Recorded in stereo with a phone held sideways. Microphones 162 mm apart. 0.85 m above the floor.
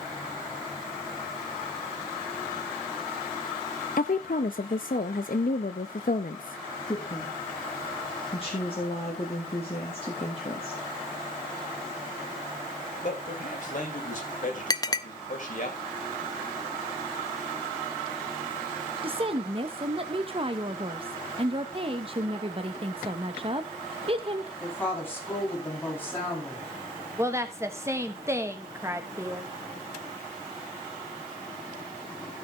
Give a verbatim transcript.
Every promise of the soul has innumerable fulfillments. Good point. And she was alive with enthusiastic interest. But perhaps language was prejudiced by partiality. Descend, miss, and let me try your horse. And your page, whom everybody thinks so much of, bid him... Your father scolded them both soundly. Well, that's the same thing, cried Thea.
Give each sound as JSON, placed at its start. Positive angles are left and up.
{"t": 4.0, "sound": "a woman speaking", "side_deg": 60, "distance_m": 0.5}
{"t": 6.9, "sound": "a woman speaking", "side_deg": 35, "distance_m": 1.9}
{"t": 13.0, "sound": "a man speaking", "side_deg": 55, "distance_m": 3.0}
{"t": 14.7, "sound": "a clink", "side_deg": 25, "distance_m": 0.5}
{"t": 19.0, "sound": "a woman speaking", "side_deg": -35, "distance_m": 0.7}
{"t": 24.6, "sound": "a woman speaking", "side_deg": 15, "distance_m": 6.5}
{"t": 27.2, "sound": "a woman speaking", "side_deg": -20, "distance_m": 1.2}